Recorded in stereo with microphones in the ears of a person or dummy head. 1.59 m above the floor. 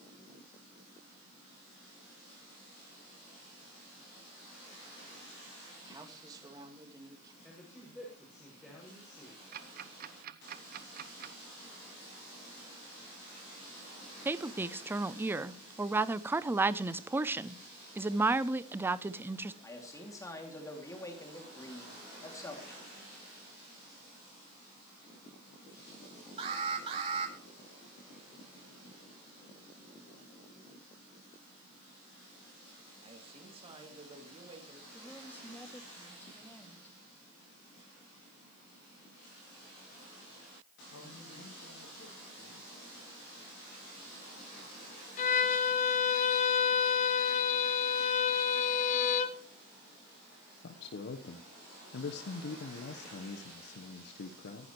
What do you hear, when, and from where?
5.8 s a man speaking: 20° right (ahead or behind), 3 m
7.4 s a man speaking: 5° left (ahead or behind), 6.5 m
9.5 s ticking: 50° right (ahead or behind), 0.9 m
14.2 s a woman speaking: 15° right (ahead or behind), 0.7 m
19.6 s a man speaking: 15° left (ahead or behind), 3 m
26.4 s an alarm: 30° right (ahead or behind), 8.5 m
33.0 s a man speaking: 30° right (ahead or behind), 2.5 m
34.9 s a woman speaking: 10° left (ahead or behind), 2.5 m
40.9 s a man speaking: 85° left, 8 m
45.2 s a violin: 45° left (ahead or behind), 1.4 m
50.6 s a man speaking: 65° left (ahead or behind), 1.2 m